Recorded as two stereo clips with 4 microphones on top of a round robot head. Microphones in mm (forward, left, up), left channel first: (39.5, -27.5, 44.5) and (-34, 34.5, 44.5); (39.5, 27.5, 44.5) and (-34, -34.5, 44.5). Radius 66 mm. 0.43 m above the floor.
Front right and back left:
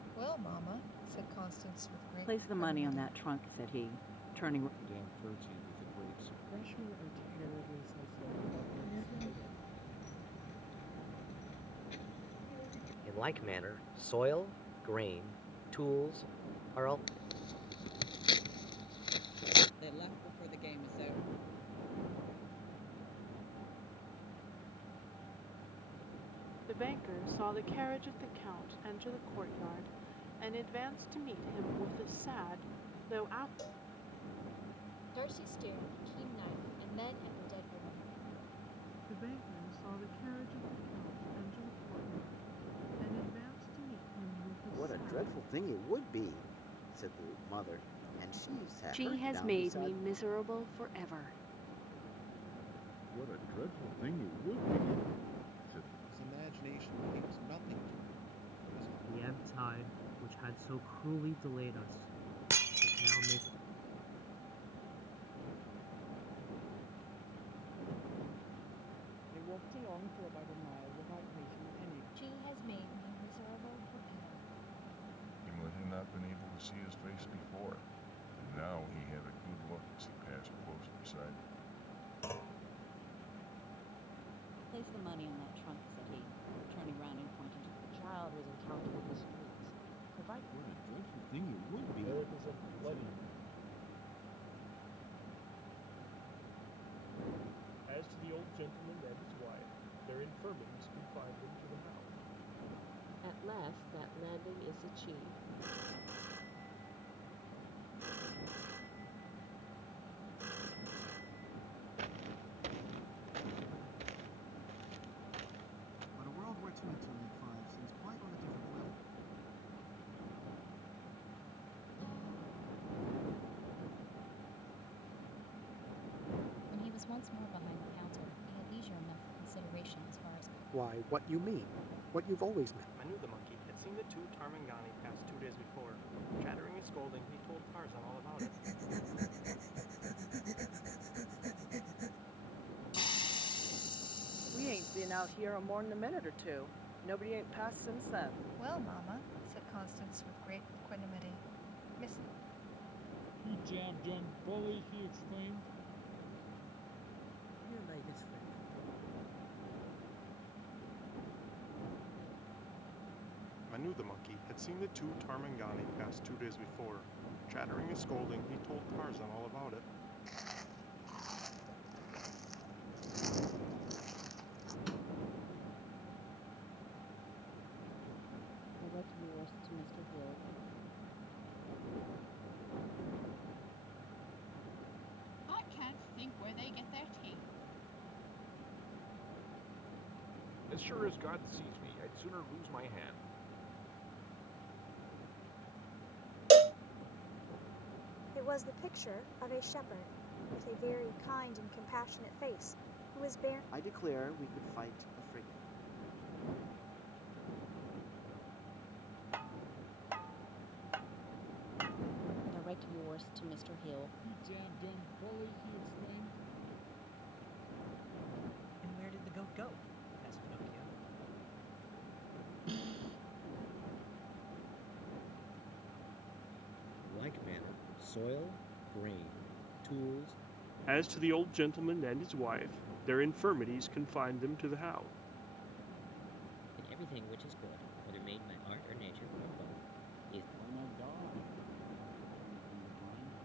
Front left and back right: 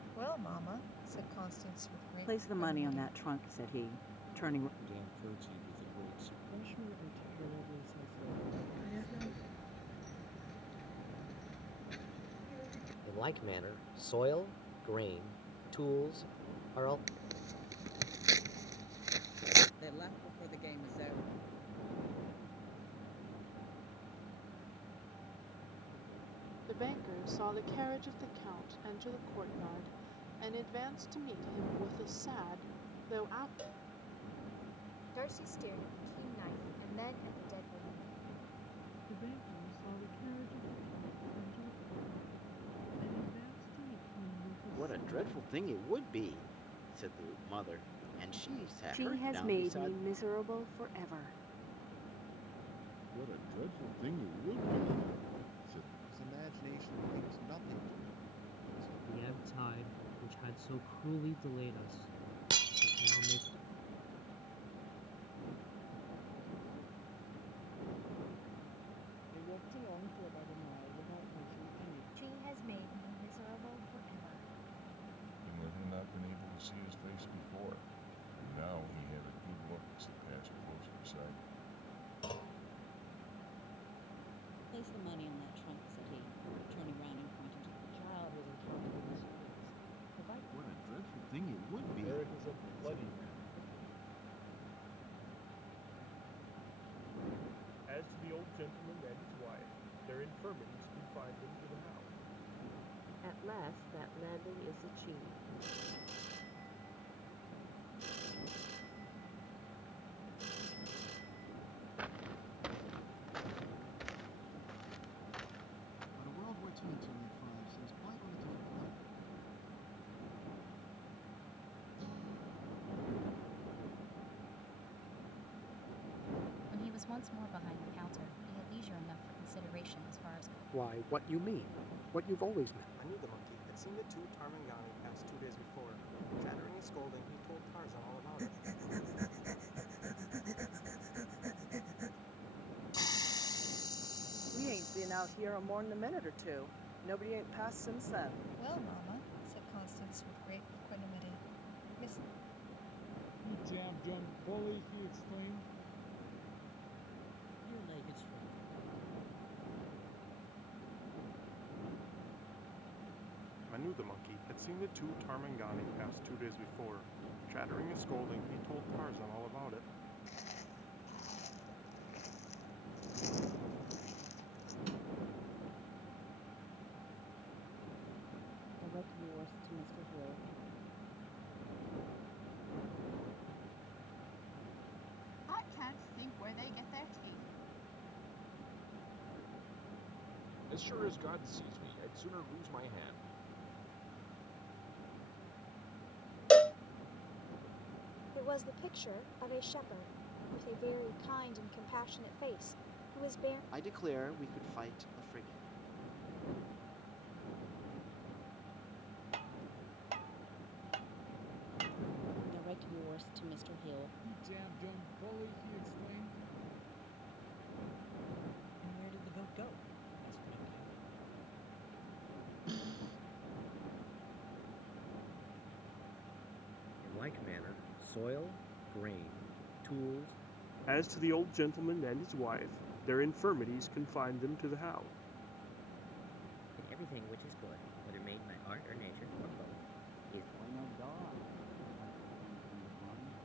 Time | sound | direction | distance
0.1 | a woman speaking | 30° right | ?
2.3 | a woman speaking | 10° left | ?
4.8 | a man speaking | 120° right | ?
6.5 | a woman speaking | 135° right | ?
8.5 | a child speaking | 45° right | ?
13.1 | a man speaking | 35° left | ?
17.1 | tearing paper | 85° right | ?
19.8 | a woman speaking | 20° right | ?
26.7 | a woman speaking | 155° right | ?
33.6 | a cowbell | 70° right | ?
35.1 | a woman speaking | 15° right | ?
39.1 | a woman speaking | 50° left | ?
44.8 | a man speaking | 65° right | ?
48.9 | a woman speaking | 140° right | ?
53.1 | a man speaking | 115° right | ?
56.1 | a man speaking | 170° left | ?
59.1 | a man speaking | 70° left | ?
62.5 | dishes clattering | 165° right | ?
69.3 | a woman speaking | 65° left | ?
72.2 | a woman speaking | 80° right | ?
75.5 | a man speaking | 125° right | ?
82.2 | a clunk | 15° left | ?
84.7 | a woman speaking | 65° left | ?
87.8 | a woman speaking | 55° left | ?
90.5 | a man speaking | 50° right | ?
92.0 | a man speaking | 120° left | ?
97.9 | a man speaking | 155° left | ?
103.2 | a woman speaking | 160° left | ?
105.6 | a phone ringing | 155° right | ?
112.0 | footsteps | 145° left | ?
116.2 | a man speaking | 75° left | ?
122.0 | a guitar | 115° right | ?
126.7 | a woman speaking | 60° right | ?
130.7 | a man speaking | 100° left | ?
133.0 | a man speaking | 75° left | ?
138.4 | breathing | 155° left | ?
142.9 | a hiss | 5° right | ?
144.5 | a woman speaking | 165° right | ?
148.6 | a woman speaking | 60° left | ?
153.4 | a man speaking | 95° left | ?
157.7 | a man speaking | 20° left | ?
163.7 | a man speaking | 110° right | ?
170.3 | chewing | 45° left | ?
174.9 | a microwave | 130° right | ?
178.8 | a woman speaking | 75° right | ?
185.5 | a woman speaking | 20° right | ?
190.7 | a man speaking | 155° right | ?
196.5 | a cowbell | 120° left | ?
198.3 | a woman speaking | 10° left | ?
203.7 | a man speaking | 60° right | ?
209.3 | tapping | 150° right | ?
212.5 | a woman speaking | 125° right | ?
214.2 | a man speaking | 85° right | ?
218.8 | a man speaking | 55° left | ?
222.7 | a snare drum | 170° left | ?
227.0 | a man speaking | 30° right | ?
230.9 | a man speaking | 65° left | ?
236.8 | a man speaking | 25° right | ?
240.5 | a man speaking | 160° left | ?